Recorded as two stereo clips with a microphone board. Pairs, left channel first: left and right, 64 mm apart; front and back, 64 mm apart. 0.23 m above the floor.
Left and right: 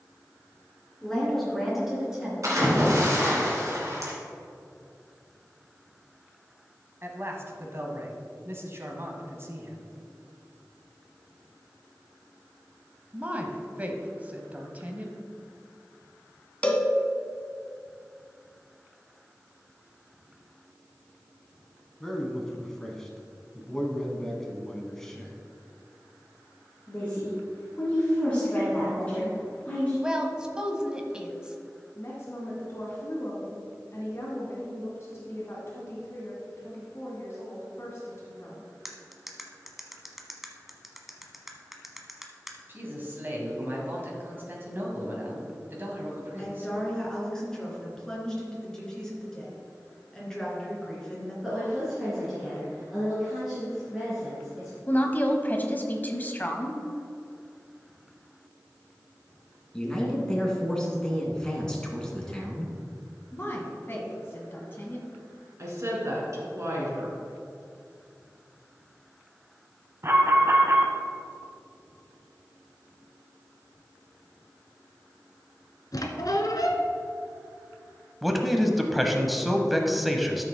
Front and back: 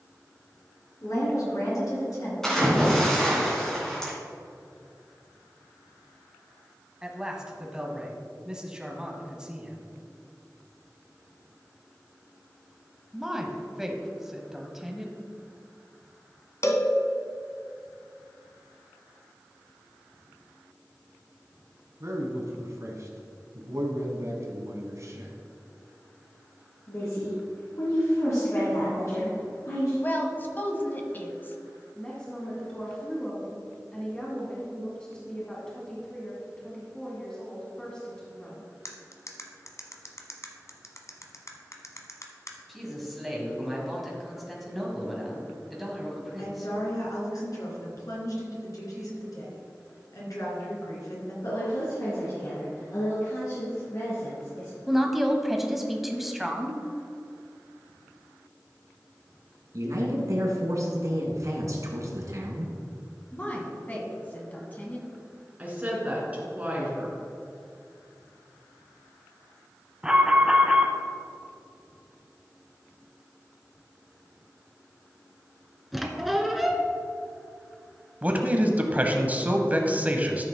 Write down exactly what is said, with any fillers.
Land was granted to the tenant. At last the bell rang. Missus Charmant could see him. "My faith," said D'Artagnan. Very much refreshed, the boy ran back to the miner's shed. Lizzie, when you first read that letter, I... Well, supposing it is. Next moment the door flew open, and a young woman who looked to be about twenty-three or twenty-four years old burst into the room. She is a slave whom I bought at Constantinople, madame, the daughter of a prince. And Daria Alexandrovna plunged into the duties of the day, and drowned her grief in... But when close friends are together, a little conscience reticence is... Will not the old prejudice be too strong? United their forces, they advanced towards the town. My faith, said D'Artagnan. I said that to quiet her. What made his depression so vexatious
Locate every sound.
1.0 s a woman speaking: 15° left, 3.5 m; by 2.3 s 15° right, 4 m
2.4 s a splash: 80° right, 2.5 m
7.0 s a man speaking: 105° right, 1.3 m
13.1 s a woman speaking: 105° right, 1.0 m
16.6 s a cowbell: 25° left, 0.9 m
22.0 s a man speaking: 170° left, 1.7 m
26.9 s a woman speaking: 25° left, 2.5 m
30.0 s a woman speaking: 25° right, 1.1 m
31.9 s a woman speaking: 70° left, 2.5 m
38.9 s cutlery clinking: 5° right, 1.1 m
42.7 s a man speaking: 90° right, 1.9 m
46.4 s a woman speaking: 15° left, 3 m
51.4 s a woman speaking: 5° right, 3 m
54.9 s a woman speaking: 95° left, 1.0 m
59.7 s a man speaking: 170° left, 2.5 m
63.3 s a woman speaking: 50° left, 2 m
65.6 s a woman speaking: 115° right, 3 m
70.0 s an alarm: 110° right, 1.1 m
75.9 s a squeak: 90° left, 0.9 m
78.2 s a man speaking: straight behind, 1.0 m